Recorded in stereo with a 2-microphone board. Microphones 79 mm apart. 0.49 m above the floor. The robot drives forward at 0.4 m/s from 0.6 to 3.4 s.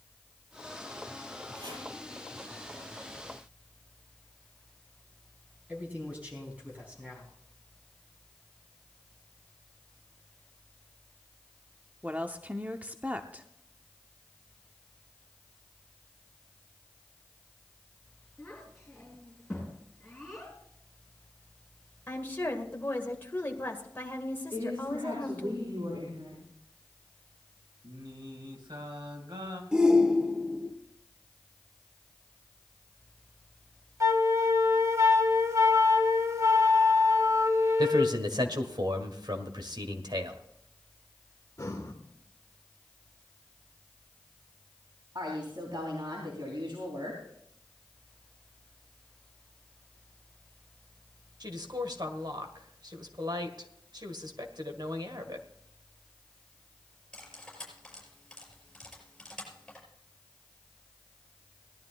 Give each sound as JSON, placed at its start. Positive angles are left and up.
{"t": 1.6, "sound": "chopping", "side_deg": -70, "distance_m": 7.0}
{"t": 5.7, "sound": "a man speaking", "side_deg": -15, "distance_m": 5.0}
{"t": 12.0, "sound": "a woman speaking", "side_deg": -20, "distance_m": 0.7}
{"t": 18.4, "sound": "a child speaking", "side_deg": 0, "distance_m": 4.5}
{"t": 22.1, "sound": "a woman speaking", "side_deg": 25, "distance_m": 2.0}
{"t": 24.5, "sound": "a woman speaking", "side_deg": -75, "distance_m": 5.0}
{"t": 27.8, "sound": "singing", "side_deg": -65, "distance_m": 2.5}
{"t": 29.7, "sound": "a shout", "side_deg": -10, "distance_m": 1.5}
{"t": 34.0, "sound": "a flute", "side_deg": -35, "distance_m": 0.9}
{"t": 37.8, "sound": "a man speaking", "side_deg": -60, "distance_m": 1.8}
{"t": 41.6, "sound": "breathing", "side_deg": 40, "distance_m": 1.9}
{"t": 45.1, "sound": "a woman speaking", "side_deg": -65, "distance_m": 3.0}
{"t": 51.4, "sound": "a woman speaking", "side_deg": -60, "distance_m": 1.8}
{"t": 57.1, "sound": "cutlery clinking", "side_deg": 10, "distance_m": 5.5}